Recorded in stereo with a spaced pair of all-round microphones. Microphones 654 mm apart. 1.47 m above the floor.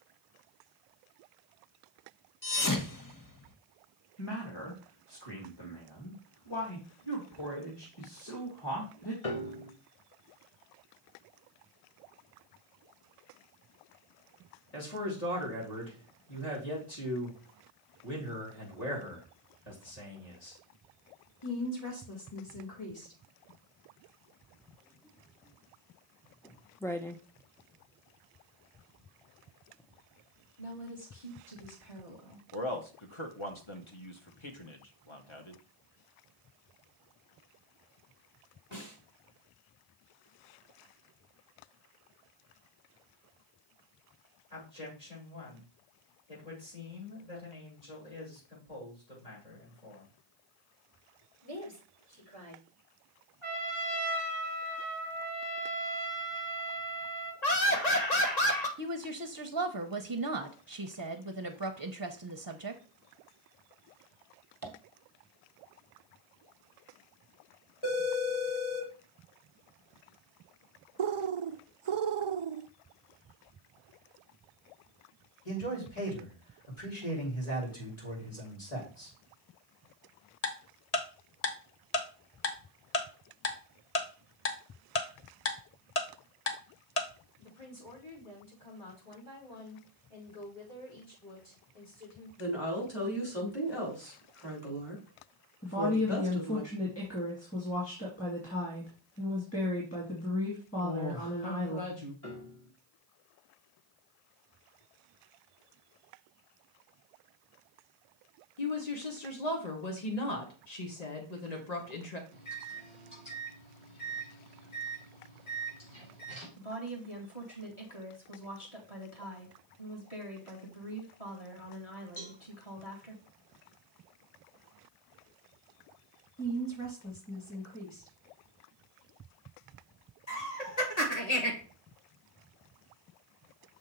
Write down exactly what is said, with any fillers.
Matter, screamed the man. Why, your porridge is so hot that... As for his daughter, Edward, you have yet to win her and wear her, as the saying is. Ian's restlessness increased. Writing. Now let us keep to this parallel. Or else, Gurkurt wants them to use for patronage, Blount added. Objection one. It would seem that an angel is composed of matter and form. Viz, she cried. He was your sister's lover, was he not? She said, with an abrupt interest in the subject. He enjoys Pater, appreciating his attitude toward his own sex. The prince ordered them to come out one by one and go whither each would, and stood him. Then I'll tell you something else, cried Galar. The body of the unfortunate Icarus was washed up by the tide, and was buried by the bereaved father oh, on an I'm island. Glad you... He was your sister's lover, was he not? She said, with an abrupt interest. The body of the unfortunate Icarus was washed up by the tide, and was buried by the bereaved father on an island which he called after. Ian's restlessness increased.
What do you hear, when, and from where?
2.4 s a thud: 30° left (ahead or behind), 0.8 m
4.2 s a man speaking: 35° left (ahead or behind), 2 m
9.2 s a piano: 60° left (ahead or behind), 1.0 m
14.7 s a man speaking: 75° left (ahead or behind), 3 m
21.4 s a woman speaking: 65° left (ahead or behind), 3 m
24.6 s writing: 5° left (ahead or behind), 0.6 m
30.6 s a woman speaking: 50° left (ahead or behind), 2.0 m
32.5 s a man speaking: 45° left (ahead or behind), 1.1 m
38.7 s a snare drum: 80° left, 3 m
44.5 s a man speaking: 65° left (ahead or behind), 5 m
51.4 s a woman speaking: 60° left (ahead or behind), 5 m
53.4 s a trumpet: 50° left (ahead or behind), 3 m
57.4 s laughter: 80° left, 1.4 m
58.8 s a woman speaking: 35° right (ahead or behind), 0.7 m
64.6 s tapping: 25° right (ahead or behind), 1.2 m
67.8 s a phone ringing: 55° left (ahead or behind), 3.5 m
71.0 s a bird: 55° right (ahead or behind), 0.5 m
75.5 s a man speaking: 80° left, 3 m
80.4 s ticking: 70° left (ahead or behind), 1.0 m
87.4 s a woman speaking: 65° left (ahead or behind), 4.5 m
92.4 s a woman speaking: 40° left (ahead or behind), 3.5 m
95.6 s a woman speaking: 20° left (ahead or behind), 2.0 m
100.8 s a man speaking: 70° left (ahead or behind), 1.6 m
102.2 s a piano: 60° left (ahead or behind), 1.7 m
108.6 s a woman speaking: 80° left, 1.2 m
112.3 s a microwave: 45° left (ahead or behind), 3.5 m
116.6 s a woman speaking: 50° left (ahead or behind), 2.0 m
122.2 s a cowbell: 45° left (ahead or behind), 4 m
126.4 s a woman speaking: 25° left (ahead or behind), 2 m
130.3 s laughter: 70° left (ahead or behind), 2 m